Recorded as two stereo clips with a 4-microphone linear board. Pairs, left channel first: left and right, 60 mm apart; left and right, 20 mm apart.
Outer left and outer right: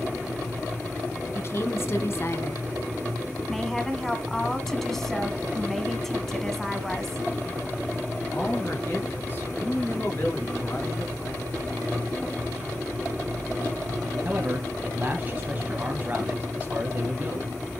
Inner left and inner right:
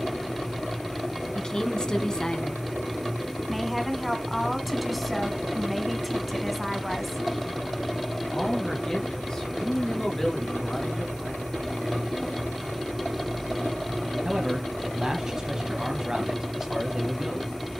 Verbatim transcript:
He came and stood beside her. May heaven help all to do so who may be tempted as I was. All her gifts, bringing the mobility to rise up life. However, at last she stretched her arms round it as far as they would go.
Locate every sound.
1.4 s a woman speaking: 45° left (ahead or behind), 1.6 m
3.5 s a woman speaking: 5° left (ahead or behind), 1.9 m
8.3 s a man speaking: 35° left (ahead or behind), 4 m
14.2 s a man speaking: 30° right (ahead or behind), 1.6 m